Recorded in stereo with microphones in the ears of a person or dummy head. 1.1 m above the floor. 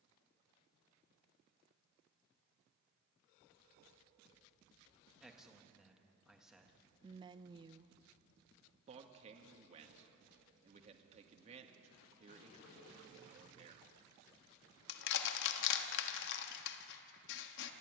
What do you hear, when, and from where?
5.2 s a man speaking: centre (ahead or behind), 1.8 m
7.0 s a woman speaking: 25° right (ahead or behind), 0.6 m
8.9 s a man speaking: 35° right (ahead or behind), 1.8 m
14.9 s crushing: 65° left (ahead or behind), 1.3 m